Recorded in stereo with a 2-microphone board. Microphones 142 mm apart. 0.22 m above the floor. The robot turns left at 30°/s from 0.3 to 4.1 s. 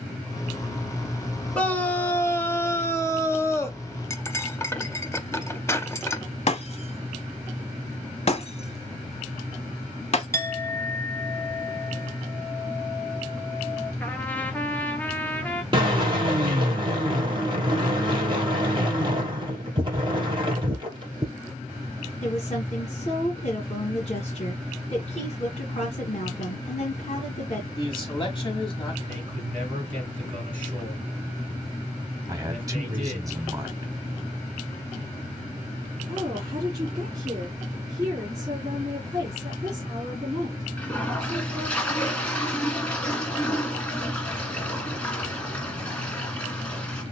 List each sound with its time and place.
1.6 s a scream: 10° left (ahead or behind), 0.9 m; by 3.8 s 20° left (ahead or behind), 0.9 m
4.1 s cutlery clinking: 20° left (ahead or behind), 0.6 m
6.5 s breaking glass: 50° left (ahead or behind), 0.8 m
10.3 s a clink: 20° left (ahead or behind), 1.7 m
14.0 s a trumpet: 10° left (ahead or behind), 0.8 m
15.7 s a drill: 35° right (ahead or behind), 3 m
22.2 s a woman speaking: 50° left (ahead or behind), 1.9 m
27.8 s a man speaking: 35° left (ahead or behind), 1.9 m
29.1 s a man speaking: 40° right (ahead or behind), 4 m
32.3 s a man speaking: 25° right (ahead or behind), 1.1 m
36.1 s a woman speaking: 25° right (ahead or behind), 2.5 m
40.8 s a toilet flushing: 10° left (ahead or behind), 1.4 m